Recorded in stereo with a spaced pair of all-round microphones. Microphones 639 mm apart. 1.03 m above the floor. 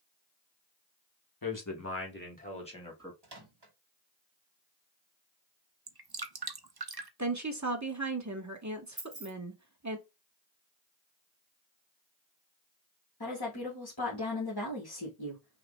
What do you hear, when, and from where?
1.4 s a man speaking: 35° left (ahead or behind), 1.1 m; by 3.1 s 5° left (ahead or behind), 2 m
3.2 s a microwave: 40° right (ahead or behind), 1.1 m
5.9 s dripping: 40° right (ahead or behind), 0.6 m
7.2 s a woman speaking: 25° right (ahead or behind), 1.2 m
9.0 s keys jangling: 10° right (ahead or behind), 2.5 m
13.2 s a woman speaking: 35° left (ahead or behind), 1.2 m